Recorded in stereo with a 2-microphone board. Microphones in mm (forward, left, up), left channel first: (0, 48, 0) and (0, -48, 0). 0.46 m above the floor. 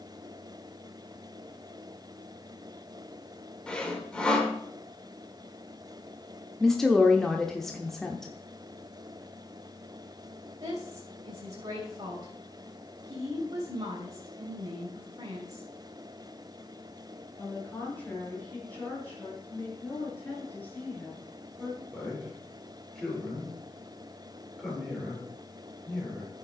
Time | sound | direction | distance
3.7 | sawing | 10° left (ahead or behind) | 1.8 m
6.6 | a woman speaking | 5° left (ahead or behind) | 0.9 m
10.6 | a woman speaking | 40° right (ahead or behind) | 2.5 m
17.4 | a woman speaking | 20° left (ahead or behind) | 5.5 m
21.9 | a man speaking | 5° left (ahead or behind) | 7.5 m